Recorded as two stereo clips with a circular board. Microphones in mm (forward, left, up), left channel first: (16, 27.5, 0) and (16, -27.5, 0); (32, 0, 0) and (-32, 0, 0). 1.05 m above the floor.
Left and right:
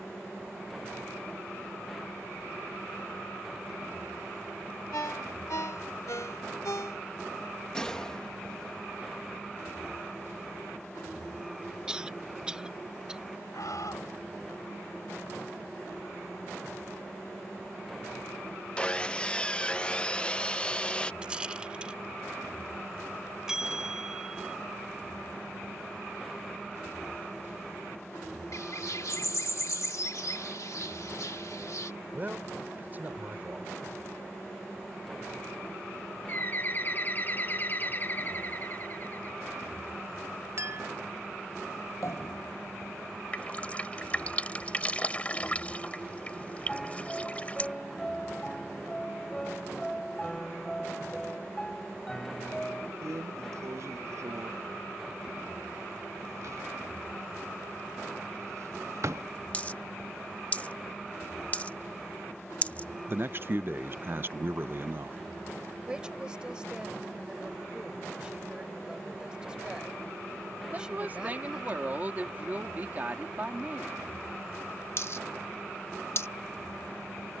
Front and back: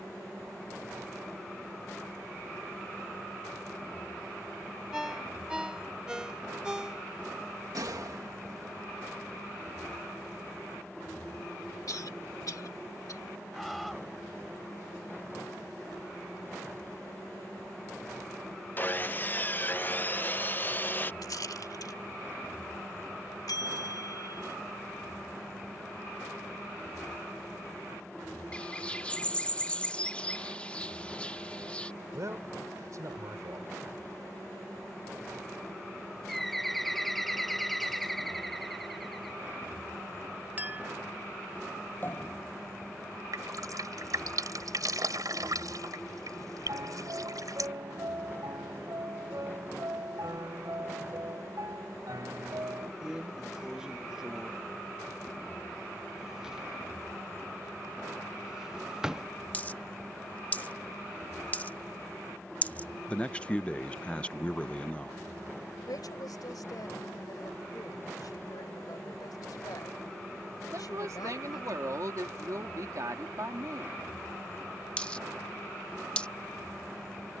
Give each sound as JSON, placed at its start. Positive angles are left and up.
{"t": 4.9, "sound": "a ringtone", "azimuth_deg": 105}
{"t": 7.7, "sound": "a gunshot", "azimuth_deg": 165}
{"t": 11.9, "sound": "a cough", "azimuth_deg": -15}
{"t": 13.5, "sound": "a scream", "azimuth_deg": 90}
{"t": 18.8, "sound": "sawing", "azimuth_deg": 30}
{"t": 21.2, "sound": "a rattle", "azimuth_deg": -20}
{"t": 23.5, "sound": "a bell", "azimuth_deg": -10}
{"t": 28.5, "sound": "a bird", "azimuth_deg": 75}
{"t": 32.1, "sound": "a man speaking", "azimuth_deg": -145}
{"t": 36.3, "sound": "a bird", "azimuth_deg": 85}
{"t": 40.6, "sound": "a clink", "azimuth_deg": -120}
{"t": 42.0, "sound": "a pop", "azimuth_deg": 60}
{"t": 43.3, "sound": "dripping", "azimuth_deg": 155}
{"t": 46.7, "sound": "a piano", "azimuth_deg": 170}
{"t": 53.0, "sound": "a drawer", "azimuth_deg": -100}
{"t": 59.5, "sound": "a dropped coin", "azimuth_deg": 50}
{"t": 63.1, "sound": "a man speaking", "azimuth_deg": -65}
{"t": 65.9, "sound": "a woman speaking", "azimuth_deg": -15}
{"t": 70.7, "sound": "a woman speaking", "azimuth_deg": -145}
{"t": 75.0, "sound": "a dropped coin", "azimuth_deg": 70}